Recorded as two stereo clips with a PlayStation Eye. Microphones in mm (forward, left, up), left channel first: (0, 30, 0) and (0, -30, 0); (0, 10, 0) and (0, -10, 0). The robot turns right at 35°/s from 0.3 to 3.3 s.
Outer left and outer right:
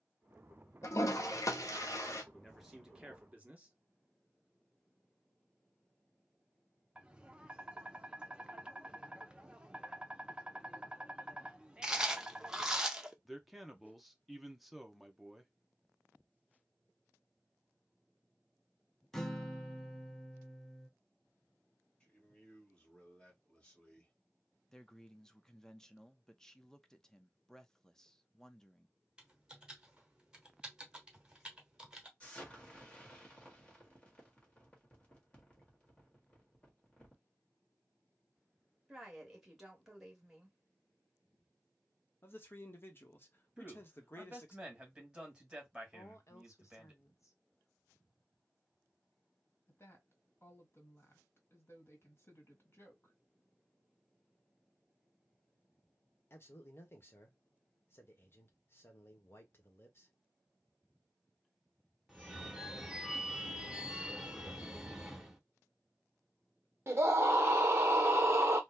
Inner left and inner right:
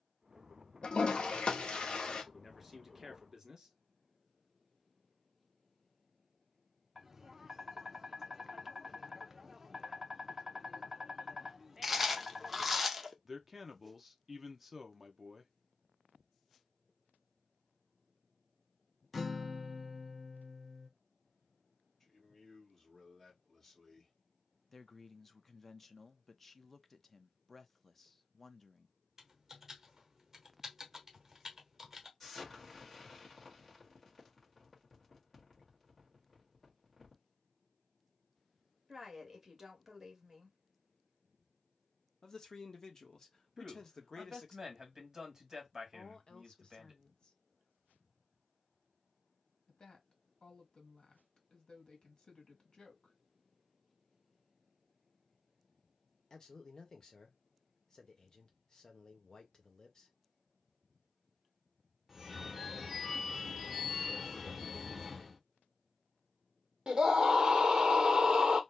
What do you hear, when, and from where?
0.8 s a toilet flushing: 65° left, 0.9 m; by 2.2 s 115° left, 0.9 m
2.3 s a man speaking: 170° left, 2 m; by 3.8 s 155° right, 2 m
7.0 s tapping: 15° right (ahead or behind), 0.6 m
11.8 s chewing: 10° right (ahead or behind), 0.6 m
13.2 s a man speaking: centre (ahead or behind), 0.8 m
19.1 s a guitar: 5° left (ahead or behind), 0.7 m
22.0 s a man speaking: 15° left (ahead or behind), 1.8 m
24.7 s a man speaking: 10° left (ahead or behind), 0.6 m
29.2 s typing on a keyboard: 15° right (ahead or behind), 1.2 m
32.2 s an explosion: 20° left (ahead or behind), 1.8 m
38.9 s a woman speaking: 5° right (ahead or behind), 1.9 m
42.2 s a man speaking: 40° left (ahead or behind), 1.1 m
43.6 s a man speaking: 15° right (ahead or behind), 2 m
45.9 s a woman speaking: 55° left (ahead or behind), 1.0 m
49.7 s a woman speaking: 45° left (ahead or behind), 1.7 m
56.3 s a man speaking: 40° left (ahead or behind), 1.2 m
62.1 s a phone ringing: 10° right (ahead or behind), 1.0 m
66.9 s a scream: 45° right (ahead or behind), 0.6 m